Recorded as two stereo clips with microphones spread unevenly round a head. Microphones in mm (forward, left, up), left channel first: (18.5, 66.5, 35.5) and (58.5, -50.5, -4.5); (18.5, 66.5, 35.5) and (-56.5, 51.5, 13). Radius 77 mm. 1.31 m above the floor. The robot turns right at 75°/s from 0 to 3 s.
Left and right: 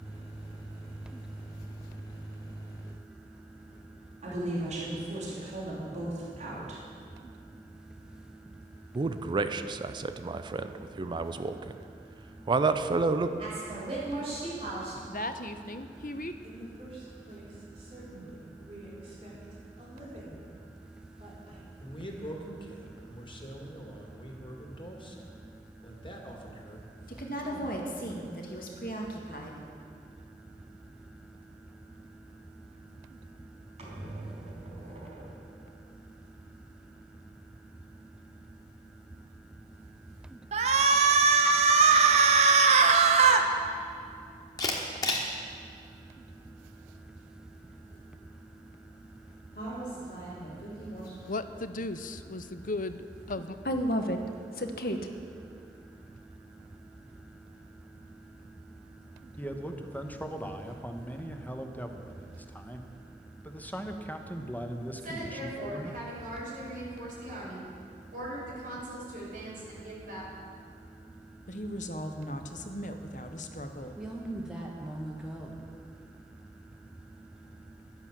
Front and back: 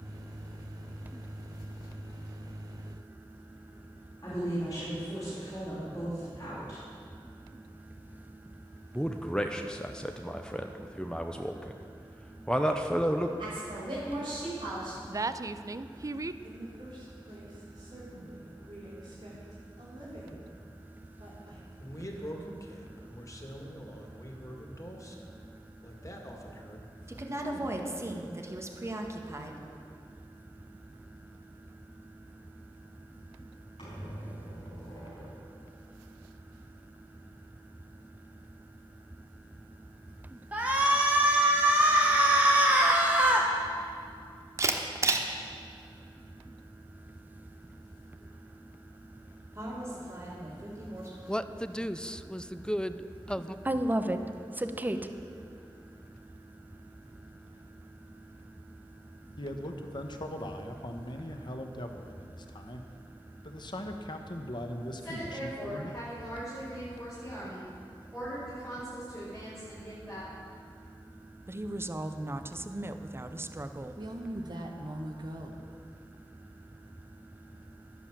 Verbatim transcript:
I believe I shall be forced to call them both out. Good gracious, I said to my friend with whom I was walking. Why, that fellow looked... As for Whitmore's shoe polish. That evening, he read... In the first place, certainly, we expect a living. But when we had broken camp and were sailing along, we heard a dulcimer. Like that often heard. He could not avoid seeing that he was preoccupied. What the deuce was the good of... I love it, said Kate. He had looked with untroubled eye upon many a hell of devilry at this time, but the sight of Captain Blood in this condition... Senate, therefore, having largely reinforced the army, ordered the consuls to advance and give battle. But he resolved not to submit without a struggle. We all knew that long ago.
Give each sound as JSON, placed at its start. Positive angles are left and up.
{"t": 4.2, "sound": "a woman speaking", "azimuth_deg": -55, "distance_m": 3.0}
{"t": 8.9, "sound": "a man speaking", "azimuth_deg": -80, "distance_m": 0.7}
{"t": 13.4, "sound": "a woman speaking", "azimuth_deg": -130, "distance_m": 6.0}
{"t": 15.1, "sound": "a woman speaking", "azimuth_deg": 150, "distance_m": 0.6}
{"t": 16.4, "sound": "a woman speaking", "azimuth_deg": -125, "distance_m": 4.0}
{"t": 21.8, "sound": "a man speaking", "azimuth_deg": 60, "distance_m": 2.0}
{"t": 27.1, "sound": "a woman speaking", "azimuth_deg": 145, "distance_m": 1.9}
{"t": 33.8, "sound": "a squeak", "azimuth_deg": -30, "distance_m": 3.5}
{"t": 40.5, "sound": "a shout", "azimuth_deg": -95, "distance_m": 1.2}
{"t": 44.6, "sound": "a camera shutter", "azimuth_deg": 140, "distance_m": 1.1}
{"t": 49.5, "sound": "a woman speaking", "azimuth_deg": 135, "distance_m": 3.0}
{"t": 51.3, "sound": "a woman speaking", "azimuth_deg": 100, "distance_m": 0.6}
{"t": 53.6, "sound": "a woman speaking", "azimuth_deg": 130, "distance_m": 1.0}
{"t": 59.4, "sound": "a man speaking", "azimuth_deg": 30, "distance_m": 1.2}
{"t": 64.9, "sound": "a woman speaking", "azimuth_deg": -75, "distance_m": 6.0}
{"t": 71.5, "sound": "a woman speaking", "azimuth_deg": 150, "distance_m": 0.8}
{"t": 74.0, "sound": "a woman speaking", "azimuth_deg": -150, "distance_m": 1.5}